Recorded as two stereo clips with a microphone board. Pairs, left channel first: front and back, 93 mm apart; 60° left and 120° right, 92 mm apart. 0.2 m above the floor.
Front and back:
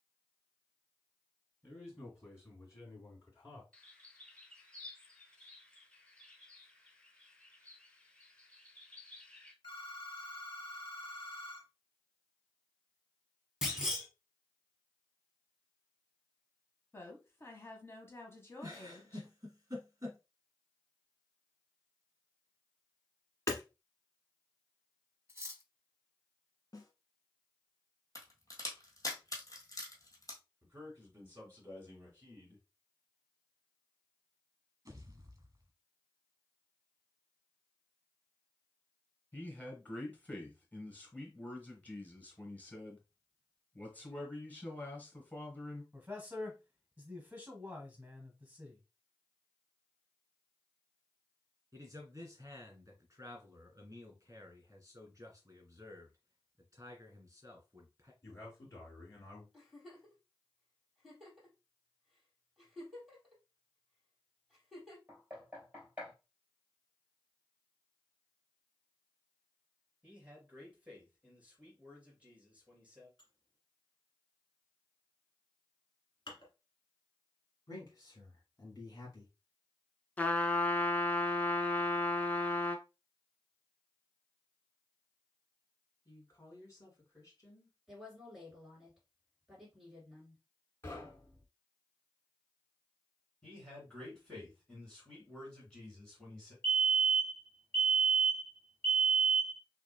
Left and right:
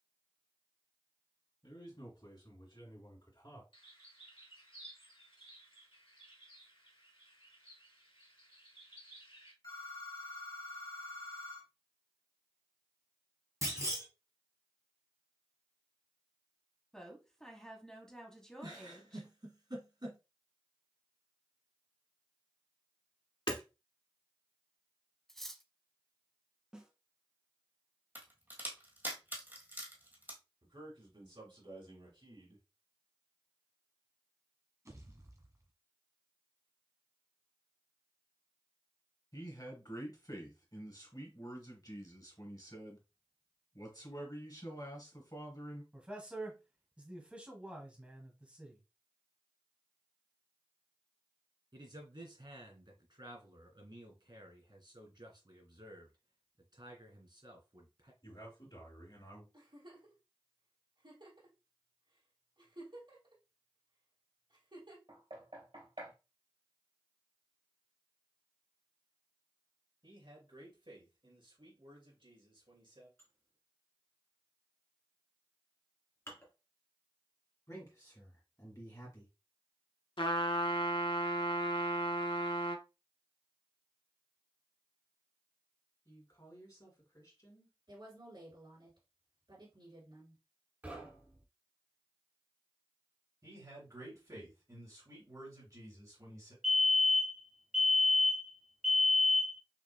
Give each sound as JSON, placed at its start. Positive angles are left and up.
{"t": 1.6, "sound": "a man speaking", "azimuth_deg": 60, "distance_m": 3.0}
{"t": 3.7, "sound": "a bird", "azimuth_deg": 80, "distance_m": 0.9}
{"t": 9.6, "sound": "a phone ringing", "azimuth_deg": 25, "distance_m": 1.9}
{"t": 13.6, "sound": "a clunk", "azimuth_deg": -100, "distance_m": 1.5}
{"t": 16.9, "sound": "a woman speaking", "azimuth_deg": -15, "distance_m": 1.2}
{"t": 18.6, "sound": "a giggle", "azimuth_deg": -140, "distance_m": 1.4}
{"t": 23.5, "sound": "hammering", "azimuth_deg": 50, "distance_m": 1.2}
{"t": 25.3, "sound": "cutlery clinking", "azimuth_deg": 145, "distance_m": 0.7}
{"t": 26.7, "sound": "a snare drum", "azimuth_deg": -40, "distance_m": 1.0}
{"t": 28.1, "sound": "a crack", "azimuth_deg": -55, "distance_m": 1.7}
{"t": 30.6, "sound": "a man speaking", "azimuth_deg": -120, "distance_m": 3.5}
{"t": 34.9, "sound": "a pop", "azimuth_deg": -150, "distance_m": 1.2}
{"t": 39.3, "sound": "a man speaking", "azimuth_deg": 65, "distance_m": 1.9}
{"t": 45.9, "sound": "a man speaking", "azimuth_deg": -165, "distance_m": 1.3}
{"t": 51.7, "sound": "a man speaking", "azimuth_deg": -130, "distance_m": 2.0}
{"t": 58.2, "sound": "a man speaking", "azimuth_deg": 45, "distance_m": 2.5}
{"t": 59.5, "sound": "a giggle", "azimuth_deg": -90, "distance_m": 3.5}
{"t": 65.1, "sound": "knocking", "azimuth_deg": -105, "distance_m": 3.0}
{"t": 70.0, "sound": "a man speaking", "azimuth_deg": -105, "distance_m": 3.0}
{"t": 73.2, "sound": "dishes clattering", "azimuth_deg": 0, "distance_m": 1.6}
{"t": 77.7, "sound": "a man speaking", "azimuth_deg": 30, "distance_m": 1.7}
{"t": 80.2, "sound": "a trumpet", "azimuth_deg": 75, "distance_m": 0.6}
{"t": 86.0, "sound": "a woman speaking", "azimuth_deg": 40, "distance_m": 2.0}
{"t": 87.9, "sound": "a woman speaking", "azimuth_deg": -95, "distance_m": 3.5}
{"t": 90.8, "sound": "knocking", "azimuth_deg": -55, "distance_m": 1.8}
{"t": 93.4, "sound": "a man speaking", "azimuth_deg": -80, "distance_m": 2.5}
{"t": 96.6, "sound": "a fire alarm", "azimuth_deg": -40, "distance_m": 2.0}